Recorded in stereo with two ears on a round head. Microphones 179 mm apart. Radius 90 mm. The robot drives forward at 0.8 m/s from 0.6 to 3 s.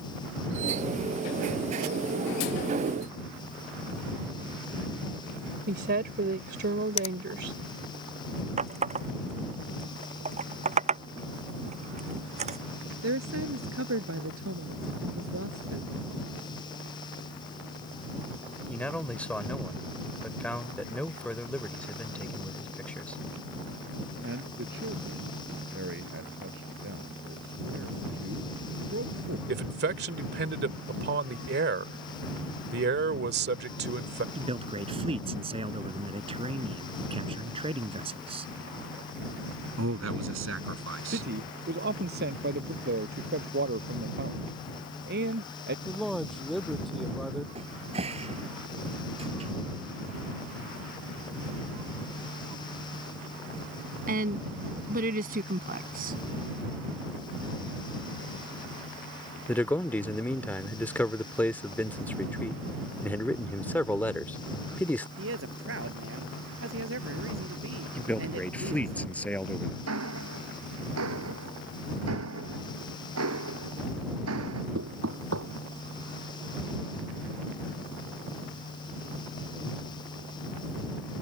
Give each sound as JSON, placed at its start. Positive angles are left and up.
{"t": 5.7, "sound": "a woman speaking", "side_deg": -55}
{"t": 7.0, "sound": "a finger snap", "side_deg": 35}
{"t": 8.6, "sound": "a running tap", "side_deg": -35}
{"t": 13.0, "sound": "a woman speaking", "side_deg": -75}
{"t": 18.7, "sound": "a man speaking", "side_deg": 5}
{"t": 24.2, "sound": "a man speaking", "side_deg": -60}
{"t": 29.5, "sound": "a man speaking", "side_deg": -55}
{"t": 34.4, "sound": "a man speaking", "side_deg": -30}
{"t": 39.8, "sound": "a man speaking", "side_deg": -75}
{"t": 41.1, "sound": "a man speaking", "side_deg": -55}
{"t": 45.9, "sound": "a man speaking", "side_deg": 0}
{"t": 47.5, "sound": "a cupboard door", "side_deg": -30}
{"t": 54.1, "sound": "a woman speaking", "side_deg": -45}
{"t": 59.5, "sound": "a man speaking", "side_deg": 10}
{"t": 65.2, "sound": "a man speaking", "side_deg": -75}
{"t": 68.0, "sound": "a man speaking", "side_deg": 10}
{"t": 69.9, "sound": "ticking", "side_deg": -90}
{"t": 74.8, "sound": "knocking", "side_deg": -75}